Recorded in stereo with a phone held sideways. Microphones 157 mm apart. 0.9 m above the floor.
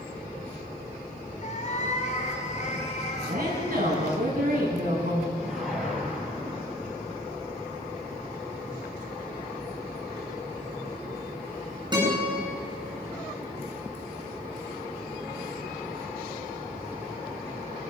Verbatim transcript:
And no, number three, go home.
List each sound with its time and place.
1.4 s a cat meowing: 50° left (ahead or behind), 2.5 m
3.2 s a woman speaking: 60° right (ahead or behind), 7.5 m
5.4 s a whoosh: 5° right (ahead or behind), 5 m
11.9 s a guitar: 25° right (ahead or behind), 9 m